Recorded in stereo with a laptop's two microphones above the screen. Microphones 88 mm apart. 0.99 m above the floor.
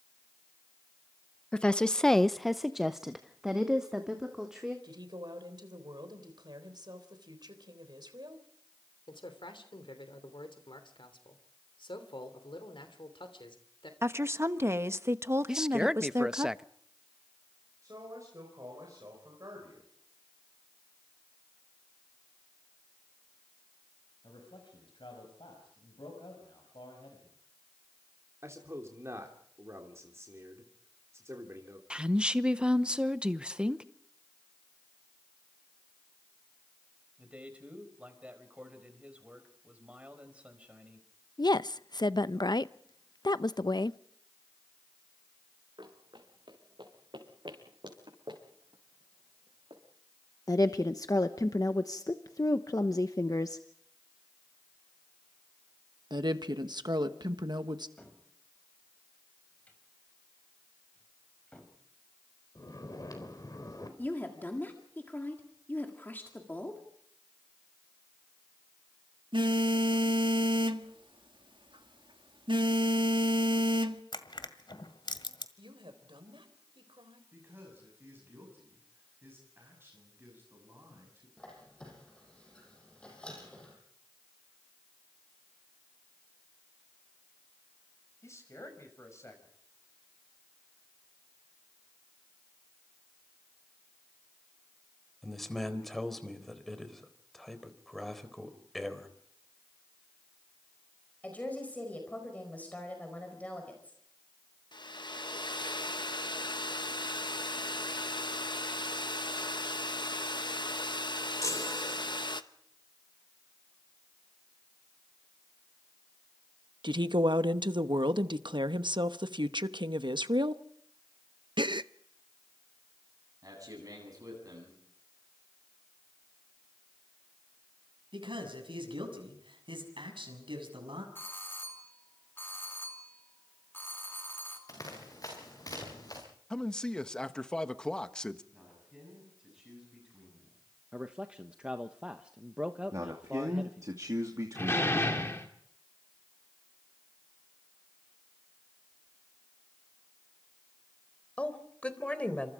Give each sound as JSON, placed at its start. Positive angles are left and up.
{"t": 1.5, "sound": "a woman speaking", "side_deg": 15, "distance_m": 0.8}
{"t": 4.8, "sound": "a woman speaking", "side_deg": -55, "distance_m": 3.0}
{"t": 9.1, "sound": "a man speaking", "side_deg": 80, "distance_m": 3.0}
{"t": 14.0, "sound": "a woman speaking", "side_deg": -35, "distance_m": 1.1}
{"t": 15.5, "sound": "a man speaking", "side_deg": -10, "distance_m": 0.7}
{"t": 17.8, "sound": "a man speaking", "side_deg": -40, "distance_m": 5.0}
{"t": 24.2, "sound": "a man speaking", "side_deg": 80, "distance_m": 6.0}
{"t": 28.4, "sound": "a man speaking", "side_deg": -35, "distance_m": 3.0}
{"t": 31.9, "sound": "a woman speaking", "side_deg": -10, "distance_m": 0.8}
{"t": 37.2, "sound": "a man speaking", "side_deg": -15, "distance_m": 5.0}
{"t": 41.4, "sound": "a woman speaking", "side_deg": 55, "distance_m": 0.7}
{"t": 45.8, "sound": "running footsteps", "side_deg": -65, "distance_m": 4.5}
{"t": 50.5, "sound": "a woman speaking", "side_deg": 45, "distance_m": 1.0}
{"t": 56.1, "sound": "a woman speaking", "side_deg": -55, "distance_m": 1.2}
{"t": 58.0, "sound": "a cupboard door", "side_deg": 15, "distance_m": 5.0}
{"t": 62.5, "sound": "snoring", "side_deg": 45, "distance_m": 4.0}
{"t": 64.0, "sound": "a woman speaking", "side_deg": 25, "distance_m": 2.0}
{"t": 69.3, "sound": "a phone buzzing", "side_deg": -70, "distance_m": 1.4}
{"t": 74.1, "sound": "crushing", "side_deg": 65, "distance_m": 1.6}
{"t": 75.6, "sound": "a woman speaking", "side_deg": -80, "distance_m": 5.0}
{"t": 77.3, "sound": "a man speaking", "side_deg": -25, "distance_m": 6.0}
{"t": 81.4, "sound": "a squeak", "side_deg": 15, "distance_m": 6.0}
{"t": 88.2, "sound": "a man speaking", "side_deg": 35, "distance_m": 7.0}
{"t": 95.2, "sound": "a man speaking", "side_deg": 0, "distance_m": 4.0}
{"t": 101.2, "sound": "a woman speaking", "side_deg": 20, "distance_m": 4.5}
{"t": 104.7, "sound": "a hair dryer", "side_deg": 60, "distance_m": 1.0}
{"t": 111.4, "sound": "a chime", "side_deg": 35, "distance_m": 2.5}
{"t": 116.8, "sound": "a woman speaking", "side_deg": -65, "distance_m": 0.9}
{"t": 121.6, "sound": "a gasp", "side_deg": -65, "distance_m": 0.6}
{"t": 123.4, "sound": "a man speaking", "side_deg": -45, "distance_m": 9.0}
{"t": 128.1, "sound": "a man speaking", "side_deg": -75, "distance_m": 7.0}
{"t": 131.2, "sound": "a doorbell", "side_deg": 25, "distance_m": 3.0}
{"t": 134.7, "sound": "running footsteps", "side_deg": 45, "distance_m": 6.5}
{"t": 136.5, "sound": "a man speaking", "side_deg": 10, "distance_m": 1.4}
{"t": 138.5, "sound": "a man speaking", "side_deg": -5, "distance_m": 8.5}
{"t": 140.9, "sound": "a man speaking", "side_deg": -15, "distance_m": 1.1}
{"t": 142.9, "sound": "a man speaking", "side_deg": -40, "distance_m": 2.5}
{"t": 144.6, "sound": "a door slam", "side_deg": 30, "distance_m": 2.0}
{"t": 151.4, "sound": "a woman speaking", "side_deg": 15, "distance_m": 3.5}